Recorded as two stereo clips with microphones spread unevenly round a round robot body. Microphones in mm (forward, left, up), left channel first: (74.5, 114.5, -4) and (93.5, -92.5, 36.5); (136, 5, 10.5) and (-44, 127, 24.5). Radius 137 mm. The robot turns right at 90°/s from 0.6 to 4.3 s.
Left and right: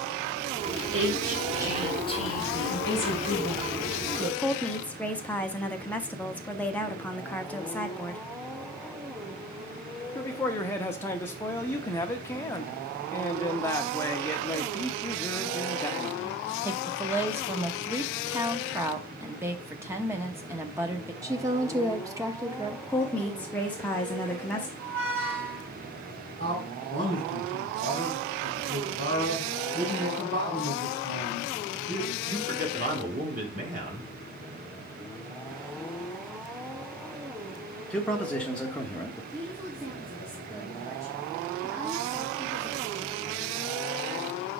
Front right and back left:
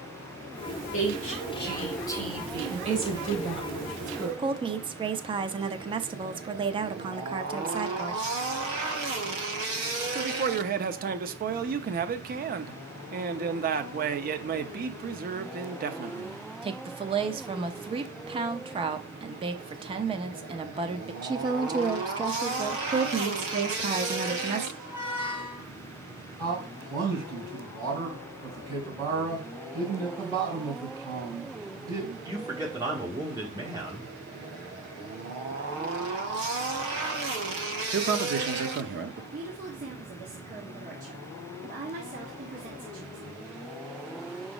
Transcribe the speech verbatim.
Cold meats, raised pies, and other comestibles were laid out upon the carved oak sideboard. So before your head has time to spoil, you can have it canned. And in that way, it may be preserved indefinitely. Take the fillets from a three-pound trout and bake for ten minutes in a buttered bit. She fell into the extracted cold meats, raised pies, and other comestibles. How long is it? Water, with the bottle, looking at the bottom of the pan. You, you forget that I'm a wounded man. Your propositions are coherent. Beautiful examples of this supporting virtue.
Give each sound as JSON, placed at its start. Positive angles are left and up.
{"t": 0.9, "sound": "a woman speaking", "azimuth_deg": -70, "distance_m": 2.5}
{"t": 2.7, "sound": "a woman speaking", "azimuth_deg": 70, "distance_m": 3.0}
{"t": 4.4, "sound": "a woman speaking", "azimuth_deg": 125, "distance_m": 0.6}
{"t": 10.2, "sound": "a man speaking", "azimuth_deg": 150, "distance_m": 0.7}
{"t": 16.6, "sound": "a woman speaking", "azimuth_deg": -170, "distance_m": 0.6}
{"t": 21.2, "sound": "a woman speaking", "azimuth_deg": -165, "distance_m": 0.7}
{"t": 22.9, "sound": "a woman speaking", "azimuth_deg": 145, "distance_m": 0.8}
{"t": 24.8, "sound": "a squeak", "azimuth_deg": -135, "distance_m": 2.5}
{"t": 26.4, "sound": "a man speaking", "azimuth_deg": -135, "distance_m": 4.0}
{"t": 32.2, "sound": "a man speaking", "azimuth_deg": -140, "distance_m": 1.6}
{"t": 37.9, "sound": "a man speaking", "azimuth_deg": 170, "distance_m": 0.9}
{"t": 39.3, "sound": "a woman speaking", "azimuth_deg": -170, "distance_m": 1.3}